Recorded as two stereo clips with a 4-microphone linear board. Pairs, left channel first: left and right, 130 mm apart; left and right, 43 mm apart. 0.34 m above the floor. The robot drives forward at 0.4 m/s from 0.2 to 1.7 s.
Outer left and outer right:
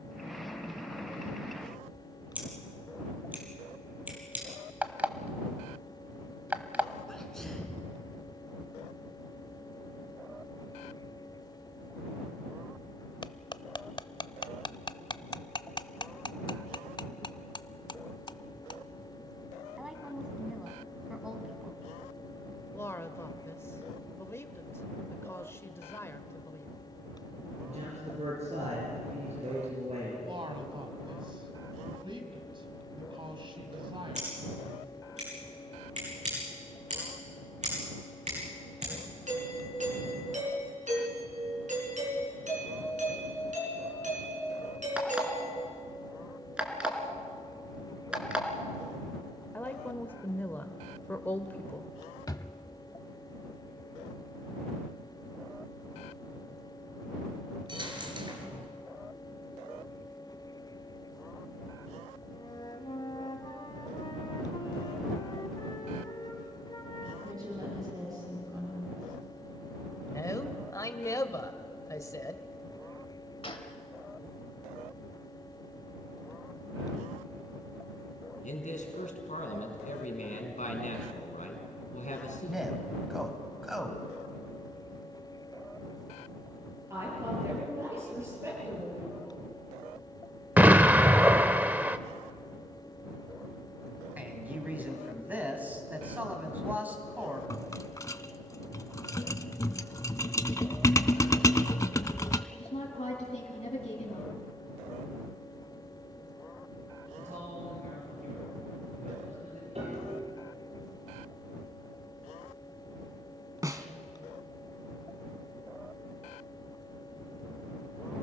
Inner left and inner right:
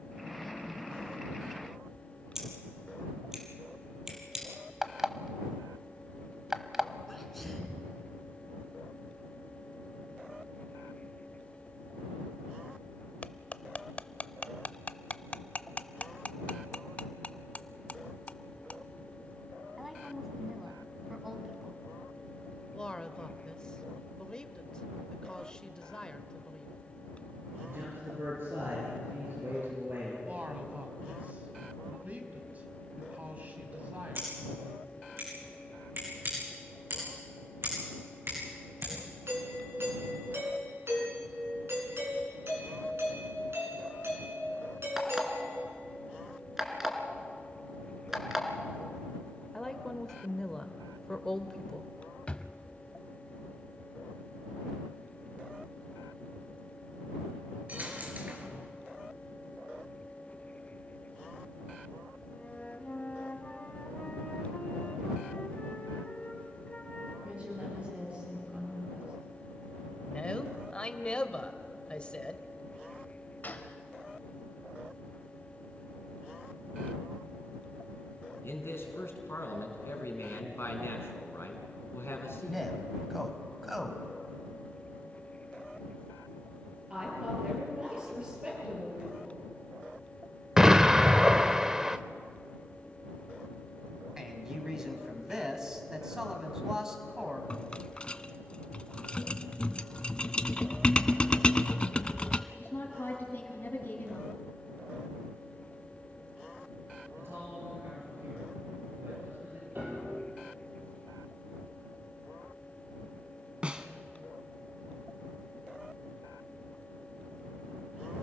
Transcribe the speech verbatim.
I like almost vanilla for old people. Laura thought this, believed it, because she desired to believe it. She jumped to the bird's side, teased waved him away. Laura thought this, believed it, because she desired to believe it. I like one with vanilla for old people. Would you let us have some fun with us? No, I never, I said. In this first parliament, every man, by natural right, will have a seat. Ned, go, go. I thought they were nice, respectable people. And you reason from this that Sullivan's lost or... It's not hard to think we never gave him up. It's all in our fear, but doesn't it?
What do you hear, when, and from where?
2.4 s scissors: 10° right (ahead or behind), 4 m
4.8 s an alarm clock: 10° right (ahead or behind), 1.0 m
7.1 s a sneeze: 5° left (ahead or behind), 3 m
13.2 s cutlery clinking: 35° left (ahead or behind), 0.5 m
19.8 s a woman speaking: 5° right (ahead or behind), 2.5 m
22.7 s a man speaking: 20° left (ahead or behind), 0.9 m
27.6 s a man speaking: 55° right (ahead or behind), 5.5 m
30.2 s a man speaking: 40° right (ahead or behind), 3 m
34.1 s scissors: 65° right (ahead or behind), 7.5 m
39.3 s a doorbell: 70° right (ahead or behind), 5 m
45.0 s an alarm clock: 10° right (ahead or behind), 2.5 m
49.5 s a woman speaking: 15° left (ahead or behind), 0.9 m
52.3 s a drawer: 30° left (ahead or behind), 0.8 m
57.7 s a dropped coin: 40° right (ahead or behind), 2.5 m
62.3 s a flute: 35° left (ahead or behind), 2 m
67.2 s a woman speaking: 30° right (ahead or behind), 8 m
70.1 s a man speaking: 25° left (ahead or behind), 1.2 m
73.4 s a gunshot: 45° left (ahead or behind), 1.6 m
78.4 s a man speaking: 70° left (ahead or behind), 3.5 m
82.5 s a man speaking: 5° right (ahead or behind), 2.5 m
86.9 s a woman speaking: 20° right (ahead or behind), 7.5 m
90.6 s an explosion: 15° right (ahead or behind), 0.7 m
94.2 s a man speaking: 15° right (ahead or behind), 3 m
97.5 s a rattle: 25° left (ahead or behind), 0.6 m
102.6 s a woman speaking: 50° left (ahead or behind), 3.5 m
107.2 s a man speaking: 65° right (ahead or behind), 7 m
109.8 s a piano: 55° right (ahead or behind), 7 m
113.6 s a snare drum: 25° right (ahead or behind), 1.4 m